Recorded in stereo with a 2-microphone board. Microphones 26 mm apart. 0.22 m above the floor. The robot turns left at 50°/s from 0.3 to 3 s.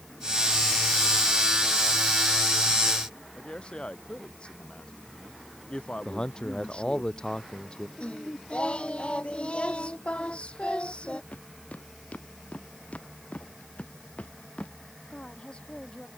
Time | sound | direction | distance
3.4 | a man speaking | 40° left (ahead or behind) | ?
6.0 | a man speaking | 35° left (ahead or behind) | ?
8.0 | singing | 45° left (ahead or behind) | ?
11.3 | footsteps | 85° left | ?
15.1 | a woman speaking | 45° left (ahead or behind) | ?